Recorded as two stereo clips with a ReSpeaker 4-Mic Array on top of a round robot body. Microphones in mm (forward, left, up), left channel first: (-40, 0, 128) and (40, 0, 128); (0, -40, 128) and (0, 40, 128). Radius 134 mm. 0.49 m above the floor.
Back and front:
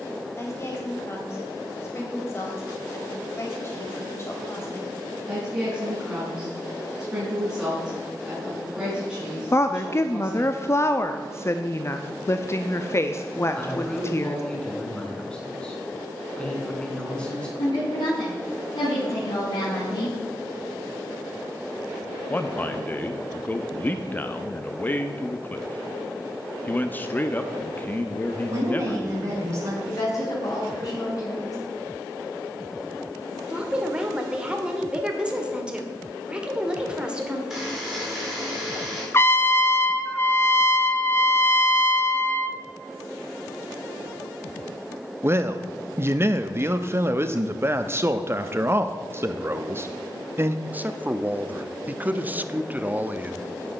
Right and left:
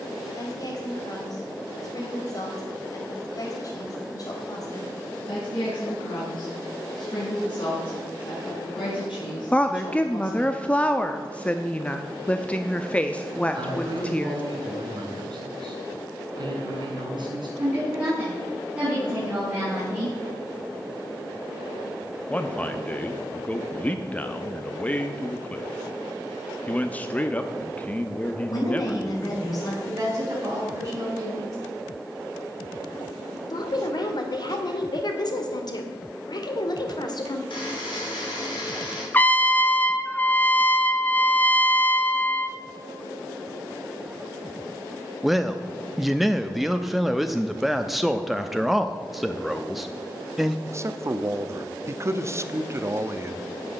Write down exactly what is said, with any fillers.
Layer cakes and crumbs, sprinkle with salt, and put the grated cheese and chopped parsley. Layer cakes and crumbs, sprinkle with salt, and put the grated cheese. Father, give mother a flower, said Nina, lifting her face wet with tears. I'm good for nothing. Nobody can take an old man like me. One fine day, the goat leaped down and away to the cliff. He went straight up and came where he when never... When the rain was like the best of the ball for children. Walking around like they hadn't any bigger business than to. I reckon they're looking for us to come... Well, you know, the old fellow isn't a bad sort after all, said Rose. And except for Walter, he could have scooped it all in.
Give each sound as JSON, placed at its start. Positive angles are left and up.
{"t": 0.4, "sound": "a woman speaking", "azimuth_deg": -125, "distance_m": 4.0}
{"t": 5.3, "sound": "a woman speaking", "azimuth_deg": -80, "distance_m": 5.5}
{"t": 9.5, "sound": "a woman speaking", "azimuth_deg": -155, "distance_m": 0.8}
{"t": 13.6, "sound": "a man speaking", "azimuth_deg": 105, "distance_m": 4.0}
{"t": 17.6, "sound": "a woman speaking", "azimuth_deg": 160, "distance_m": 6.5}
{"t": 22.3, "sound": "a man speaking", "azimuth_deg": -140, "distance_m": 0.9}
{"t": 28.5, "sound": "a woman speaking", "azimuth_deg": -50, "distance_m": 4.5}
{"t": 29.9, "sound": "a woman speaking", "azimuth_deg": 140, "distance_m": 5.0}
{"t": 33.5, "sound": "a woman speaking", "azimuth_deg": -75, "distance_m": 2.0}
{"t": 37.5, "sound": "a buzzer", "azimuth_deg": -85, "distance_m": 6.0}
{"t": 39.1, "sound": "a trumpet", "azimuth_deg": -145, "distance_m": 1.0}
{"t": 45.2, "sound": "a man speaking", "azimuth_deg": 5, "distance_m": 0.7}
{"t": 50.7, "sound": "a man speaking", "azimuth_deg": 55, "distance_m": 0.9}